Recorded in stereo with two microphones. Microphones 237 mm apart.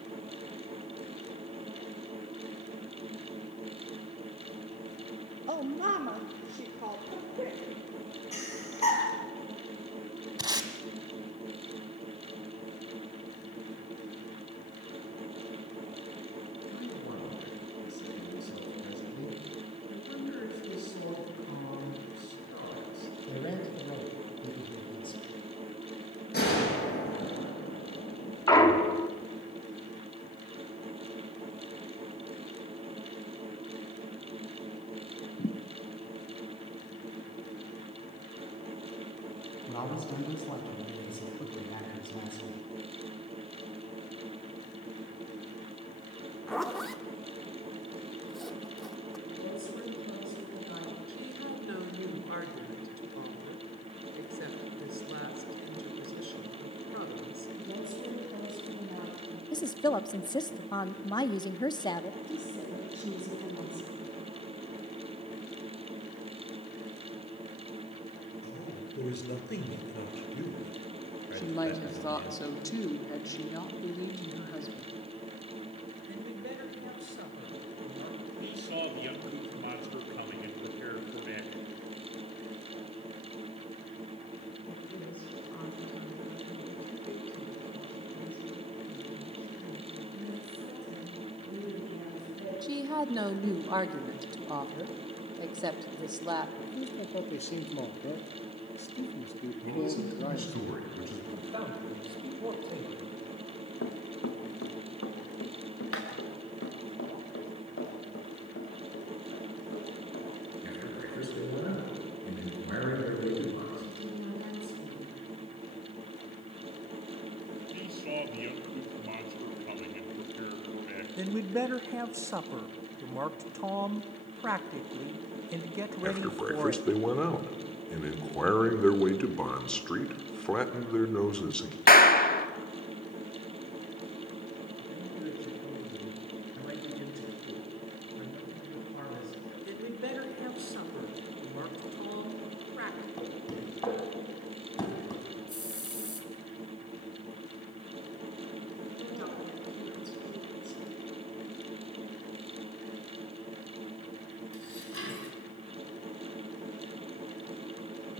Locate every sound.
5.5 s a woman speaking: 30° right (ahead or behind), 0.6 m; by 7.6 s 25° right (ahead or behind), 2 m
8.3 s breathing: 30° left (ahead or behind), 4.5 m
10.4 s tape being pulled: 15° right (ahead or behind), 1.7 m
16.7 s a man speaking: 75° left (ahead or behind), 4.5 m
23.3 s a man speaking: 20° left (ahead or behind), 3.5 m
26.3 s a gunshot: 40° left (ahead or behind), 9 m
28.5 s a clunk: 15° left (ahead or behind), 1.5 m
35.4 s a thud: 35° left (ahead or behind), 1.6 m
39.7 s a man speaking: 20° left (ahead or behind), 5.5 m
46.5 s a zipper: centre (ahead or behind), 1.1 m
49.3 s a woman speaking: 60° right (ahead or behind), 5 m
51.1 s a woman speaking: 65° right (ahead or behind), 2 m
57.6 s a woman speaking: 35° right (ahead or behind), 5 m
59.5 s a woman speaking: 20° left (ahead or behind), 0.8 m
62.2 s a woman speaking: 5° right (ahead or behind), 5 m
68.4 s a man speaking: 45° left (ahead or behind), 2.5 m
71.3 s a woman speaking: 15° left (ahead or behind), 1.5 m
76.1 s a man speaking: 55° right (ahead or behind), 3 m
78.4 s a man speaking: 45° right (ahead or behind), 1.8 m
84.7 s a woman speaking: 5° left (ahead or behind), 5.5 m
90.1 s a woman speaking: 70° right (ahead or behind), 9.5 m
92.6 s a woman speaking: 15° right (ahead or behind), 1.2 m
96.6 s a man speaking: 25° left (ahead or behind), 0.9 m
99.6 s a man speaking: 70° right (ahead or behind), 4.5 m
101.3 s a man speaking: 20° right (ahead or behind), 3.5 m
103.8 s running footsteps: 70° left (ahead or behind), 1.8 m; by 110.3 s 55° left (ahead or behind), 7.5 m
110.6 s a man speaking: 40° left (ahead or behind), 8 m
113.8 s a woman speaking: 65° right (ahead or behind), 6 m
117.7 s a man speaking: 40° right (ahead or behind), 1.5 m
121.2 s a man speaking: 10° right (ahead or behind), 0.8 m
126.0 s a man speaking: 5° left (ahead or behind), 1.6 m
131.9 s a clap: 40° left (ahead or behind), 1.1 m
134.8 s a man speaking: 60° right (ahead or behind), 4 m
139.7 s a man speaking: 65° right (ahead or behind), 2.0 m
143.2 s knocking: 15° left (ahead or behind), 3.5 m
145.5 s a hiss: 70° left (ahead or behind), 2.0 m
148.9 s a woman speaking: 75° left (ahead or behind), 5.5 m
154.5 s dishes clattering: 60° right (ahead or behind), 2.5 m